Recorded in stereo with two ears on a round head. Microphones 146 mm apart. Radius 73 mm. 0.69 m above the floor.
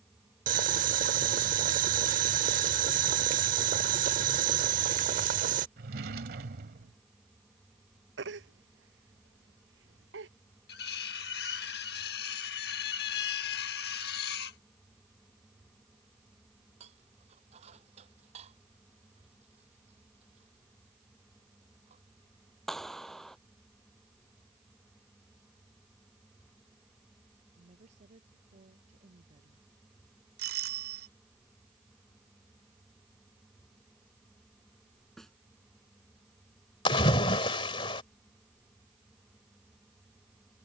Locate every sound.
0.5 s boiling: 50° right (ahead or behind)
5.8 s a drawer: 60° right (ahead or behind)
8.2 s a baby crying: 85° right
10.7 s cutlery clinking: 70° left (ahead or behind)
16.8 s dishes clattering: 40° right (ahead or behind)
22.7 s a clap: centre (ahead or behind)
27.6 s a woman speaking: 45° right (ahead or behind)
30.4 s a doorbell: 65° right (ahead or behind)
35.2 s a snare drum: centre (ahead or behind)
36.9 s a splash: 30° left (ahead or behind)